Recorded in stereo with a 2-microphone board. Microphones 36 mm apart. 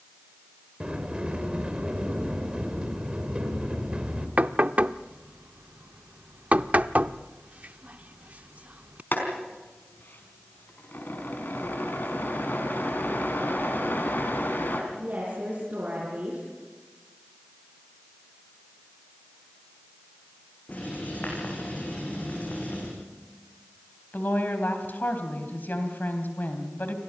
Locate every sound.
0.8 s a sliding door: 30° right (ahead or behind), 2.5 m
4.4 s knocking: 45° right (ahead or behind), 0.6 m
9.1 s boiling: 65° left (ahead or behind), 4.5 m
14.9 s a woman speaking: 35° right (ahead or behind), 7 m
20.7 s writing: 45° left (ahead or behind), 8.5 m
24.1 s a woman speaking: 55° left (ahead or behind), 3.5 m